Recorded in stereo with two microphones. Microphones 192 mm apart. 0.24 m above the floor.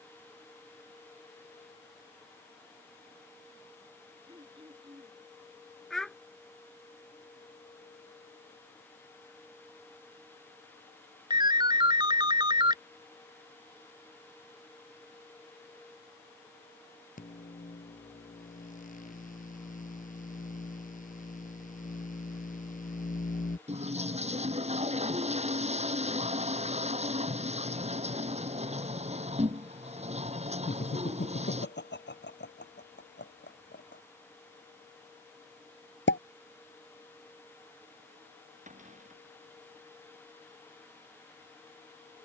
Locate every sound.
4.3 s throat clearing: 25° right (ahead or behind)
5.9 s a child speaking: 5° left (ahead or behind)
11.3 s a ringtone: 25° right (ahead or behind)
17.2 s a microwave: 45° left (ahead or behind)
23.7 s a toilet flushing: 35° right (ahead or behind)
30.7 s laughter: 65° left (ahead or behind)
36.1 s a pop: 80° left
38.7 s a cupboard door: 40° right (ahead or behind)